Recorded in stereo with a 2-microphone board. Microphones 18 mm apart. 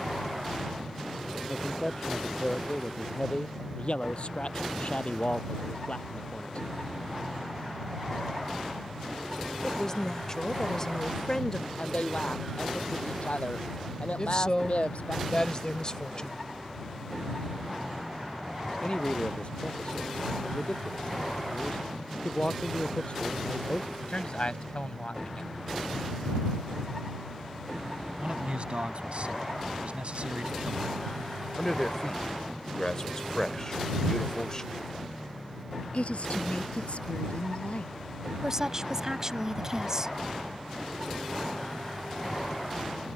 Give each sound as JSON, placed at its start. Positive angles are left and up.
{"t": 1.5, "sound": "a man speaking", "side_deg": 40}
{"t": 3.8, "sound": "a man speaking", "side_deg": 60}
{"t": 9.6, "sound": "a woman speaking", "side_deg": 25}
{"t": 11.8, "sound": "a woman speaking", "side_deg": 75}
{"t": 14.2, "sound": "a man speaking", "side_deg": 35}
{"t": 18.8, "sound": "a man speaking", "side_deg": 60}
{"t": 24.0, "sound": "a man speaking", "side_deg": 50}
{"t": 28.2, "sound": "a man speaking", "side_deg": -65}
{"t": 31.6, "sound": "a man speaking", "side_deg": 30}
{"t": 35.9, "sound": "a woman speaking", "side_deg": 60}
{"t": 38.4, "sound": "a woman speaking", "side_deg": -30}